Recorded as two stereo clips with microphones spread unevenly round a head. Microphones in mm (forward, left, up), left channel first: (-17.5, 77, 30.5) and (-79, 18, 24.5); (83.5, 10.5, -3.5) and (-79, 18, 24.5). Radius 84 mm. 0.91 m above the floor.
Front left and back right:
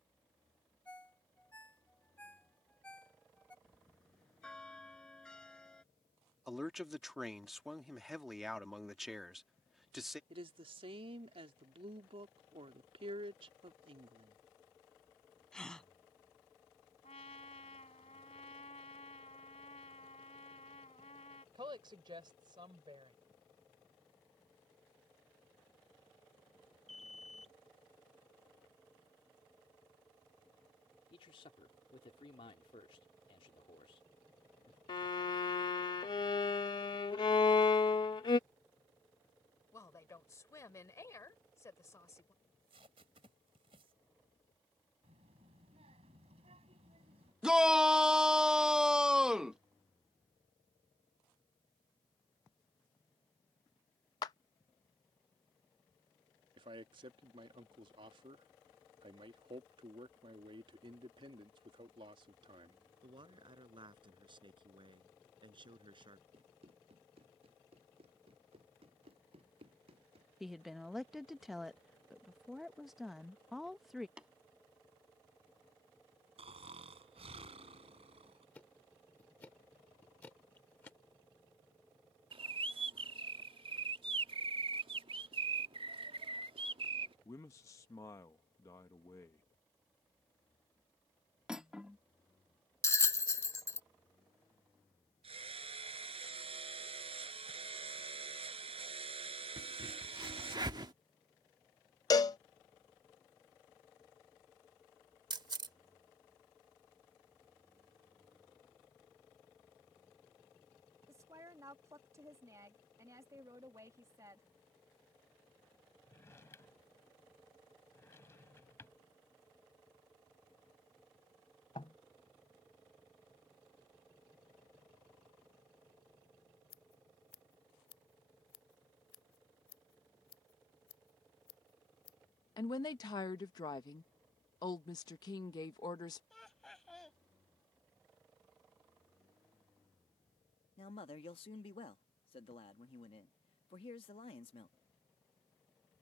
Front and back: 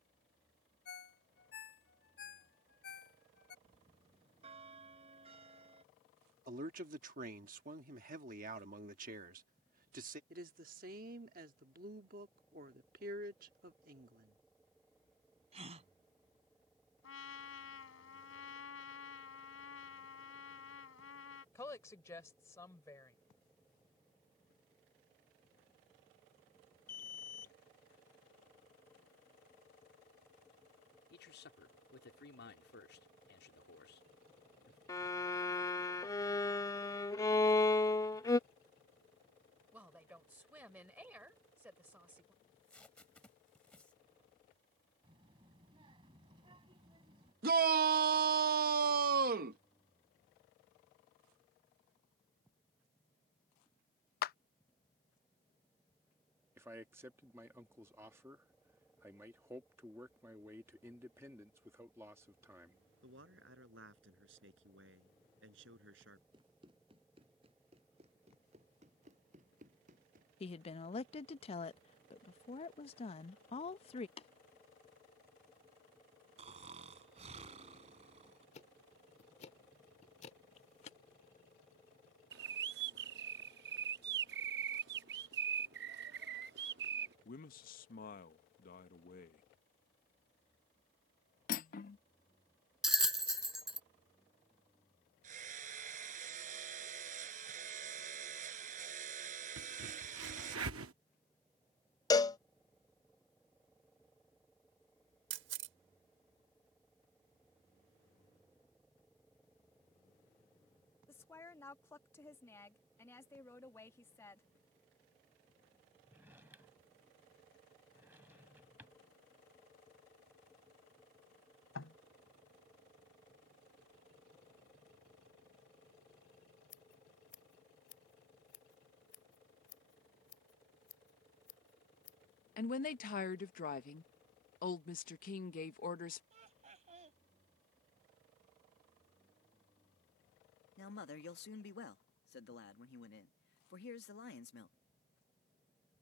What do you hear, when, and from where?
0.8 s a ringtone: 35° right
3.6 s a bell: 125° left
6.5 s a man speaking: 140° left
10.3 s a woman speaking: 140° right
15.5 s a gasp: 125° left
17.0 s a trumpet: straight ahead
21.6 s a woman speaking: 80° right
26.9 s an alarm: 45° right
31.1 s a man speaking: 5° left
34.9 s a violin: 55° left
39.7 s a woman speaking: 100° left
42.4 s tape being pulled: 85° right
45.0 s a child speaking: 120° right
47.4 s a shout: 145° left
54.2 s a clap: 5° right
56.6 s a man speaking: 105° right
63.0 s a man speaking: 160° right
66.3 s running footsteps: 120° right; by 70.3 s 140° right
70.4 s a woman speaking: 50° right
74.2 s tapping: 55° right
76.4 s snoring: 130° right
78.5 s ticking: straight ahead
82.3 s a bird: 150° right
87.2 s a man speaking: 15° right
91.5 s cutlery clinking: 50° right
92.8 s a bell: 95° left
95.2 s hammering: 135° right
99.6 s a crack: 175° right
102.1 s a cowbell: 40° left
105.3 s a camera shutter: 170° right
111.1 s a woman speaking: 75° right
116.1 s a drawer: 105° left
121.8 s knocking: 15° right
126.7 s scissors: 40° left
132.6 s a woman speaking: straight ahead
136.3 s laughter: 130° left
140.8 s a man speaking: 10° left